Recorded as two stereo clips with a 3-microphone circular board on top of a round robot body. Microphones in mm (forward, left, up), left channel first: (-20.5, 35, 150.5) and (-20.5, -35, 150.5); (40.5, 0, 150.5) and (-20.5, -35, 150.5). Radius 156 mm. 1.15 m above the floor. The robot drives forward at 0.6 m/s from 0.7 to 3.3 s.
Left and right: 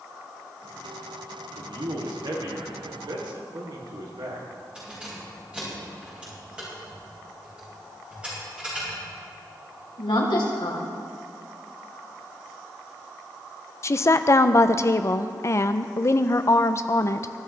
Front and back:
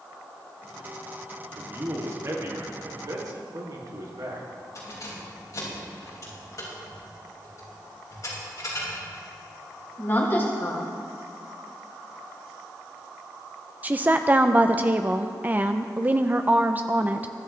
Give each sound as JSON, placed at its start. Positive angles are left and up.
{"t": 1.6, "sound": "a man speaking", "azimuth_deg": -90, "distance_m": 2.5}
{"t": 4.8, "sound": "keys jangling", "azimuth_deg": -15, "distance_m": 5.0}
{"t": 10.0, "sound": "a woman speaking", "azimuth_deg": 90, "distance_m": 3.0}
{"t": 13.8, "sound": "a woman speaking", "azimuth_deg": 140, "distance_m": 0.5}